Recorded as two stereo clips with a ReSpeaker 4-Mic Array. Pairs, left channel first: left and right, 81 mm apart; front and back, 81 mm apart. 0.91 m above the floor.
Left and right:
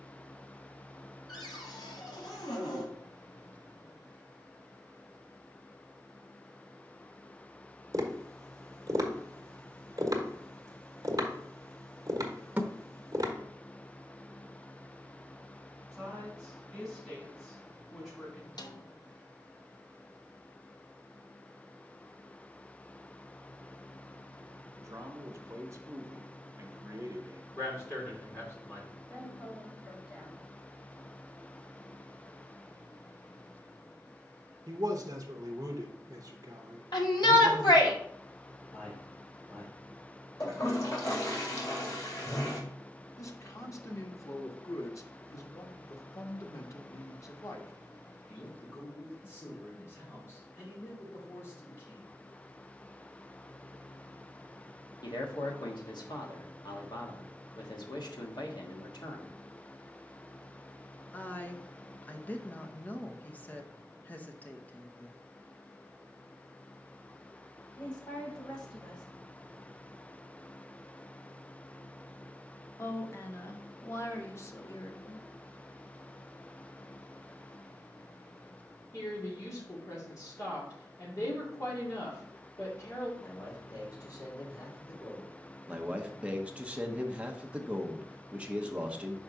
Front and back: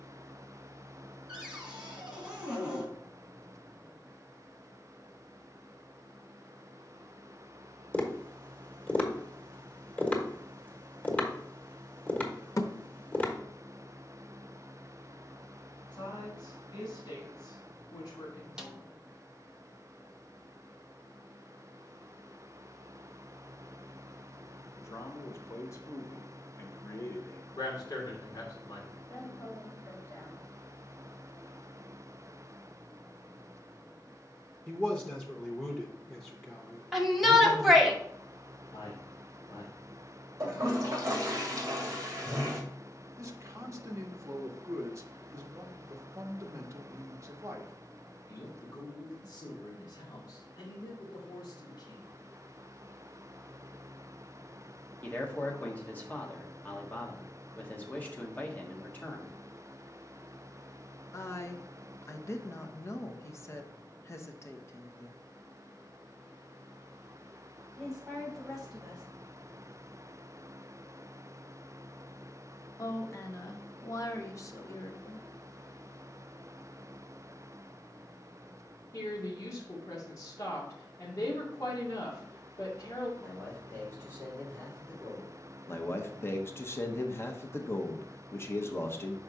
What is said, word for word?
Besides the estates which were involved. Drama was played smoothly and created a Graham stared at him absent-mindedly. Then Tony broke down. He was desperately wounded, answered Calvin. I'm not afraid! Fine, fine. This constant inflow of goods is one of the fundamental needs of life. He owned the gold and silver in his house, and he lived with the horse to the king. He therefore acquainted his father, Ali Baba, with his wish to invite him in return. I, I did not know, he said, hesitatingly. He inspired the rest of us. Oh, Anna, why are you so irritable? Here the useful presents stopped, and they were quite enough, but Terrell... My wife begs to send him half of the gold. My wife begs to send him half of the gold, which he has lost in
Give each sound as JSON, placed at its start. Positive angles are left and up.
{"t": 1.3, "sound": "a cupboard door", "azimuth_deg": 100, "distance_m": 2.5}
{"t": 7.9, "sound": "tapping", "azimuth_deg": -65, "distance_m": 1.3}
{"t": 12.6, "sound": "a thud", "azimuth_deg": -25, "distance_m": 0.8}
{"t": 15.9, "sound": "a woman speaking", "azimuth_deg": 15, "distance_m": 2.5}
{"t": 18.6, "sound": "a snare drum", "azimuth_deg": 100, "distance_m": 0.8}
{"t": 24.8, "sound": "a man speaking", "azimuth_deg": -45, "distance_m": 1.1}
{"t": 27.6, "sound": "a man speaking", "azimuth_deg": 35, "distance_m": 2.5}
{"t": 29.1, "sound": "a woman speaking", "azimuth_deg": 55, "distance_m": 3.5}
{"t": 34.7, "sound": "a man speaking", "azimuth_deg": -85, "distance_m": 0.9}
{"t": 36.9, "sound": "a shout", "azimuth_deg": 95, "distance_m": 1.9}
{"t": 38.7, "sound": "a man speaking", "azimuth_deg": 25, "distance_m": 3.0}
{"t": 40.4, "sound": "a toilet flushing", "azimuth_deg": 130, "distance_m": 1.8}
{"t": 43.2, "sound": "a man speaking", "azimuth_deg": 135, "distance_m": 1.1}
{"t": 48.3, "sound": "a man speaking", "azimuth_deg": 35, "distance_m": 1.9}
{"t": 55.0, "sound": "a man speaking", "azimuth_deg": 70, "distance_m": 1.4}
{"t": 61.1, "sound": "a woman speaking", "azimuth_deg": 35, "distance_m": 0.8}
{"t": 67.8, "sound": "a woman speaking", "azimuth_deg": 95, "distance_m": 4.0}
{"t": 72.8, "sound": "a woman speaking", "azimuth_deg": 45, "distance_m": 1.1}
{"t": 78.9, "sound": "a woman speaking", "azimuth_deg": 45, "distance_m": 2.0}
{"t": 83.2, "sound": "a man speaking", "azimuth_deg": 60, "distance_m": 2.5}
{"t": 85.7, "sound": "a man speaking", "azimuth_deg": -25, "distance_m": 0.9}